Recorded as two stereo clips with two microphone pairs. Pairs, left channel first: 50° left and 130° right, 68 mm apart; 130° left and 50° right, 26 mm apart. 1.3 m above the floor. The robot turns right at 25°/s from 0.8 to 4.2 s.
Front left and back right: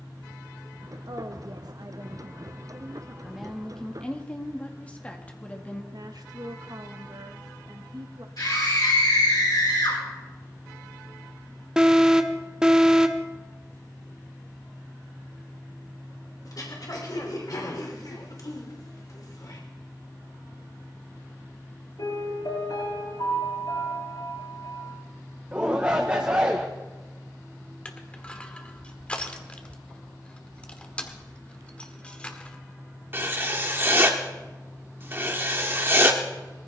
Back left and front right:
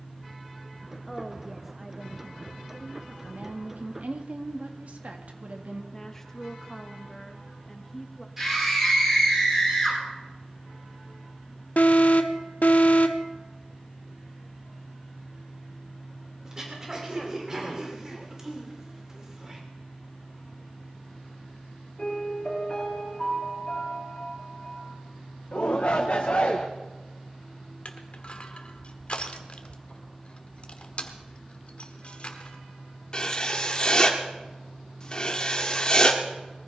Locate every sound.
1.1 s a woman speaking: 145° right, 0.7 m; by 3.1 s 90° right, 0.7 m
3.2 s a woman speaking: 45° right, 1.8 m; by 5.8 s 20° right, 1.8 m
5.9 s a woman speaking: 155° right, 1.5 m
8.4 s a scream: 30° left, 4.5 m
11.8 s an alarm: 150° left, 0.8 m
16.4 s throat clearing: 20° left, 2.5 m
22.0 s a piano: 60° left, 9 m
25.5 s a shout: 160° left, 1.2 m
27.9 s crushing: 120° left, 1.3 m
33.1 s writing: 175° left, 1.4 m